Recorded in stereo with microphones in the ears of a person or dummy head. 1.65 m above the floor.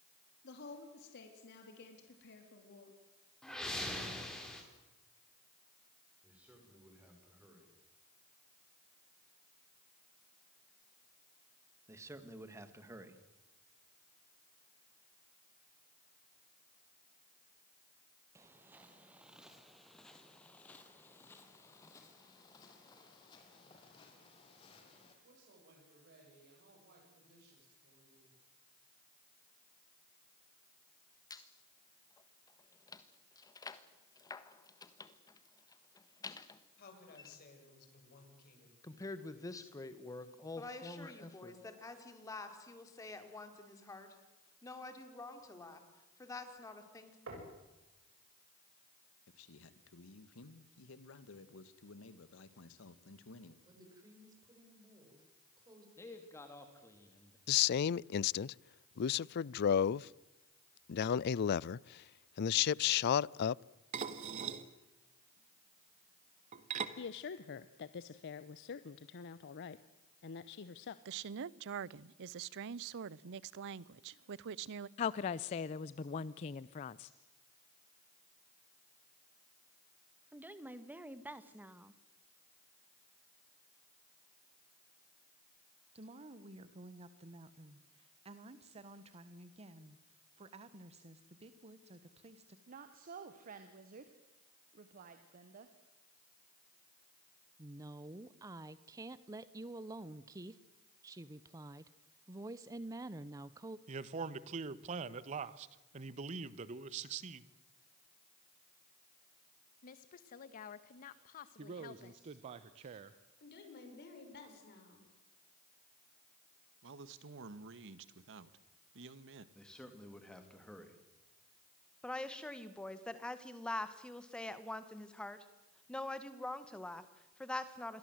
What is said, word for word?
The whole of the states now began to prepare for war. They certainly would have to hurry. They certainly would have to hurry. Whistle when you're ready, and I'll wipe the dishes for you. How could I say there was but one king? Compared with this great work, all former effort... But I assure you, boys, that as he laughs, he will say at once in his heart, "No, I do wrong to laugh, for that's not a thing to..." If she had to leave him, he had rather it was to a neighbor like myself than to any. When the cream is put in the mold, close... They've got all clean. The same instant, Lucifer drove down a lever, and the ship shot up. He assured her that this affair was certain to turn out all right, and that she herself... The Chinook jargon is a strange sort of mixed language with which nearly... How could I say there was but one king in France? I'm doing my very best now. Tomorrow we are going up the mountain, and I'm set on trying again, for Abner says the big woods are the place to... Not so, friend wizard, replied Glinda. No, I can't let you alone, Keith, she replied, voice and manner now cold. He had formed a clear plan at last, and he believed that it would succeed. Miss Priscilla Gower could not possibly help it. He rose and stood by her chair. I'm doing my very best now. While the storm raged without, the young men... They certainly would have to hurry. But I assure you, boys, that as he laughs, he will say at once in his heart, "No, I do wrong to laugh, for that's not a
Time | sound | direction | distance
0.4 | a woman speaking | 60° left (ahead or behind) | 3.5 m
3.4 | a whoosh | 5° left (ahead or behind) | 5 m
6.2 | a man speaking | 5° right (ahead or behind) | 7 m
11.9 | a man speaking | 15° right (ahead or behind) | 2.5 m
18.4 | footsteps | 20° right (ahead or behind) | 2.5 m
25.2 | a woman speaking | 65° right (ahead or behind) | 8.5 m
31.3 | a squeak | 20° left (ahead or behind) | 1.4 m
36.8 | a woman speaking | 55° left (ahead or behind) | 8 m
38.8 | a man speaking | 20° left (ahead or behind) | 1.8 m
40.6 | a woman speaking | 15° left (ahead or behind) | 4 m
47.3 | knocking | 80° right | 7.5 m
49.3 | a man speaking | 80° left | 2 m
53.6 | a woman speaking | 25° right (ahead or behind) | 8 m
56.0 | a man speaking | 20° left (ahead or behind) | 3 m
57.5 | a man speaking | 60° left (ahead or behind) | 0.5 m
63.9 | dishes clattering | 45° right (ahead or behind) | 1.8 m
67.0 | a woman speaking | 60° left (ahead or behind) | 1.0 m
71.0 | a woman speaking | 70° right (ahead or behind) | 0.7 m
75.0 | a woman speaking | 35° left (ahead or behind) | 0.6 m
80.3 | a woman speaking | 10° right (ahead or behind) | 1.7 m
86.0 | a woman speaking | 35° right (ahead or behind) | 1.6 m
92.7 | a woman speaking | 45° right (ahead or behind) | 1.5 m
97.6 | a woman speaking | 20° right (ahead or behind) | 0.9 m
103.9 | a man speaking | 40° right (ahead or behind) | 1.4 m
109.8 | a woman speaking | 50° left (ahead or behind) | 1.8 m
111.6 | a man speaking | 40° right (ahead or behind) | 1.0 m
113.4 | a woman speaking | 55° left (ahead or behind) | 6 m
116.8 | a man speaking | 75° right (ahead or behind) | 1.8 m
119.5 | a man speaking | 5° left (ahead or behind) | 3 m
122.0 | a woman speaking | 10° left (ahead or behind) | 1.8 m